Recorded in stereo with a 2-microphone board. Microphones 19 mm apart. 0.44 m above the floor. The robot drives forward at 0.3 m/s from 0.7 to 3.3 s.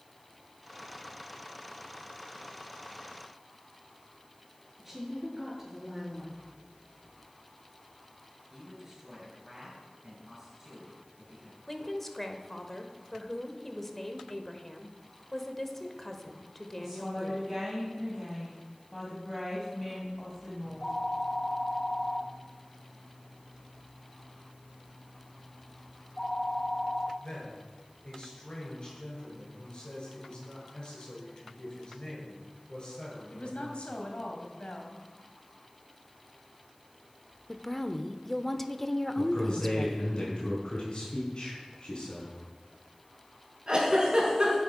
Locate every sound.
4.8 s a woman speaking: 10° right (ahead or behind), 8 m
8.5 s a man speaking: 25° right (ahead or behind), 7 m
11.7 s a woman speaking: 15° left (ahead or behind), 1.5 m
16.8 s a woman speaking: 10° left (ahead or behind), 3 m
20.6 s a phone ringing: 35° left (ahead or behind), 2.5 m
27.2 s a man speaking: 45° left (ahead or behind), 7 m
33.3 s a woman speaking: 65° left (ahead or behind), 2.5 m
37.5 s a woman speaking: 15° left (ahead or behind), 0.9 m
39.2 s a man speaking: 50° left (ahead or behind), 4.5 m
43.7 s a giggle: 40° right (ahead or behind), 4.5 m